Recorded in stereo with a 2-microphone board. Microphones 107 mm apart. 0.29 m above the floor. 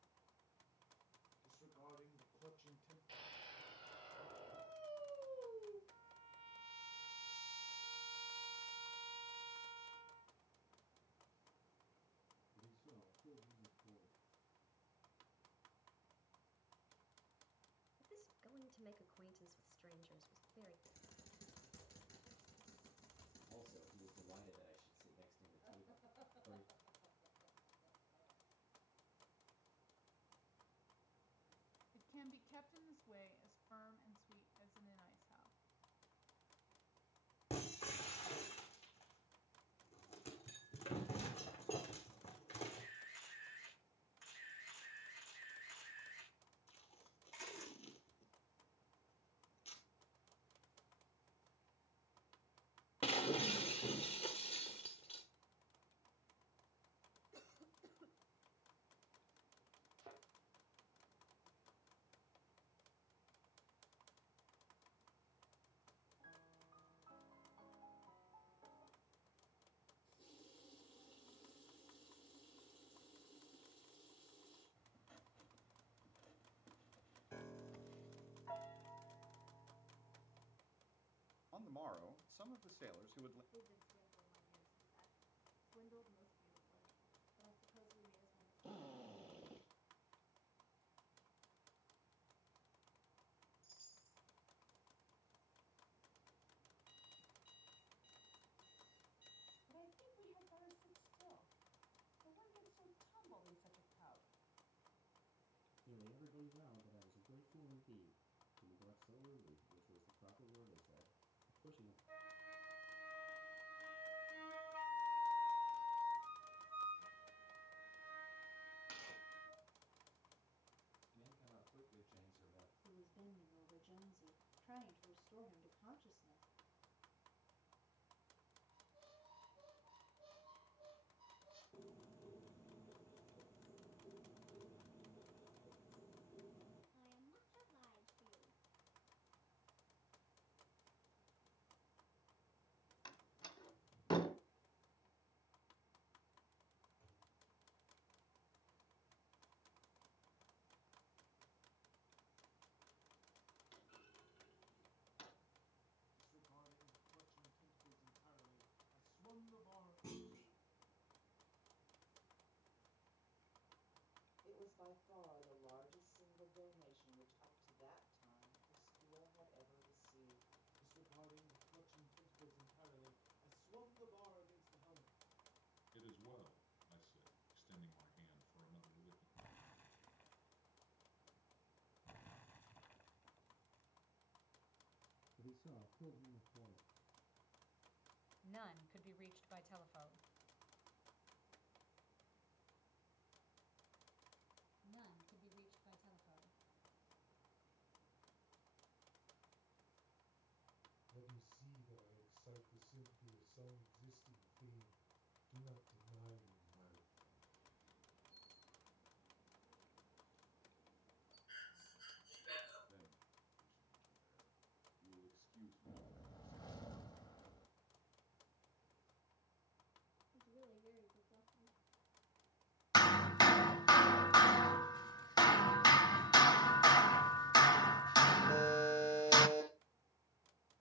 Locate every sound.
1.4 s a man speaking: 25° left (ahead or behind), 6 m; by 3.0 s 10° left (ahead or behind), 5.5 m
3.1 s a scream: 50° right (ahead or behind), 6 m
5.9 s a trumpet: 65° right (ahead or behind), 0.6 m
12.6 s a man speaking: 65° left (ahead or behind), 6 m
18.0 s a woman speaking: centre (ahead or behind), 1.4 m
20.9 s typing on a keyboard: 40° left (ahead or behind), 4 m
23.5 s a man speaking: 15° right (ahead or behind), 6.5 m
25.6 s laughter: 10° right (ahead or behind), 6 m
31.9 s a woman speaking: 30° left (ahead or behind), 1.1 m
37.5 s breaking glass: 85° left, 2.5 m
42.7 s a camera shutter: centre (ahead or behind), 8 m
46.7 s tape being pulled: 75° left (ahead or behind), 1.7 m
53.0 s breaking glass: 70° left (ahead or behind), 1.6 m
57.3 s a cough: 30° right (ahead or behind), 1.2 m
60.0 s a thud: 40° right (ahead or behind), 5 m
66.2 s a piano: 45° right (ahead or behind), 1.0 m
70.0 s a running tap: 55° left (ahead or behind), 6.5 m
74.8 s writing: 10° left (ahead or behind), 1.5 m
77.3 s a piano: 25° left (ahead or behind), 0.7 m
81.5 s a man speaking: 20° right (ahead or behind), 1.0 m
83.5 s a woman speaking: 20° left (ahead or behind), 3 m
88.6 s a drill: 10° right (ahead or behind), 9 m
93.6 s a chime: 60° left (ahead or behind), 5.5 m
96.9 s an alarm clock: 15° right (ahead or behind), 4.5 m
99.7 s a woman speaking: 50° left (ahead or behind), 2.5 m
105.9 s a man speaking: 65° right (ahead or behind), 4 m
112.1 s a flute: 15° right (ahead or behind), 2 m
118.9 s tearing paper: 15° right (ahead or behind), 7 m
121.1 s a man speaking: 25° right (ahead or behind), 7.5 m
122.8 s a woman speaking: 5° right (ahead or behind), 8.5 m
128.7 s a squeak: 55° right (ahead or behind), 3 m
131.7 s a bird: 25° left (ahead or behind), 1.7 m
136.9 s a woman speaking: 10° right (ahead or behind), 9 m
143.1 s a door slam: 45° left (ahead or behind), 1.1 m
147.0 s a thud: 20° left (ahead or behind), 4 m
153.7 s a clunk: 65° left (ahead or behind), 3 m
156.2 s a man speaking: 45° left (ahead or behind), 2 m
160.0 s a clunk: 35° left (ahead or behind), 3.5 m
164.4 s a woman speaking: 20° right (ahead or behind), 8.5 m
170.8 s a man speaking: 35° right (ahead or behind), 6 m
175.9 s a man speaking: 60° left (ahead or behind), 3 m
179.3 s an explosion: 20° left (ahead or behind), 0.9 m
185.4 s a man speaking: 45° left (ahead or behind), 2.5 m
188.4 s a woman speaking: 10° left (ahead or behind), 1.0 m
194.8 s a woman speaking: 50° right (ahead or behind), 2.5 m
201.1 s a man speaking: 50° right (ahead or behind), 6 m
207.1 s a squeak: 15° left (ahead or behind), 5 m
211.5 s breathing: 45° left (ahead or behind), 4 m
212.9 s a man speaking: 20° right (ahead or behind), 3 m
215.8 s a whoosh: 40° left (ahead or behind), 0.8 m
220.3 s a woman speaking: 15° right (ahead or behind), 9 m
222.9 s hammering: 40° left (ahead or behind), 0.6 m
228.5 s a buzzer: 20° left (ahead or behind), 6 m